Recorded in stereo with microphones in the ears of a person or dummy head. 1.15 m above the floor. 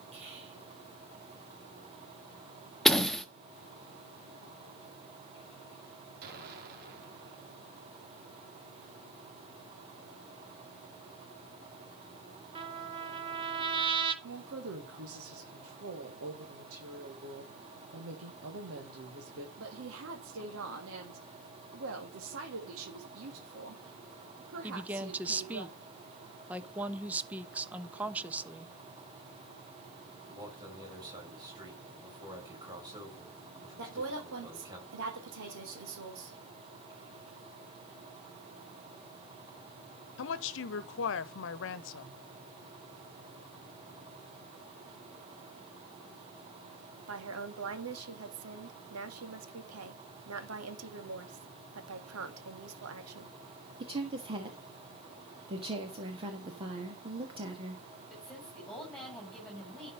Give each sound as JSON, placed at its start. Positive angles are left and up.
{"t": 0.1, "sound": "whispering", "side_deg": -30, "distance_m": 4.0}
{"t": 2.9, "sound": "a door slam", "side_deg": 0, "distance_m": 1.2}
{"t": 6.2, "sound": "an explosion", "side_deg": -55, "distance_m": 2.5}
{"t": 12.6, "sound": "a trumpet", "side_deg": -30, "distance_m": 1.7}
{"t": 14.2, "sound": "a woman speaking", "side_deg": -65, "distance_m": 1.3}
{"t": 19.6, "sound": "a woman speaking", "side_deg": -75, "distance_m": 1.8}
{"t": 24.6, "sound": "a woman speaking", "side_deg": -10, "distance_m": 1.0}
{"t": 30.3, "sound": "a man speaking", "side_deg": -20, "distance_m": 6.5}
{"t": 33.8, "sound": "a woman speaking", "side_deg": -60, "distance_m": 3.5}
{"t": 40.2, "sound": "a woman speaking", "side_deg": 65, "distance_m": 1.1}
{"t": 47.1, "sound": "a woman speaking", "side_deg": -80, "distance_m": 1.8}
{"t": 53.8, "sound": "a woman speaking", "side_deg": -25, "distance_m": 1.4}
{"t": 58.1, "sound": "a woman speaking", "side_deg": 5, "distance_m": 7.0}